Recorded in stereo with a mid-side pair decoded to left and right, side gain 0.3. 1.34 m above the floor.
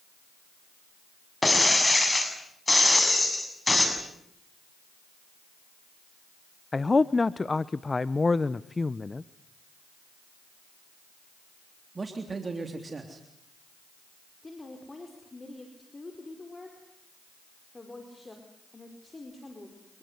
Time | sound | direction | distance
1.4 | breaking glass | 25° left | 7 m
4.0 | a whoosh | 10° left | 4 m
6.7 | a man speaking | 35° left | 0.8 m
11.9 | a man speaking | 45° right | 3.5 m
14.4 | a woman speaking | 30° left | 5 m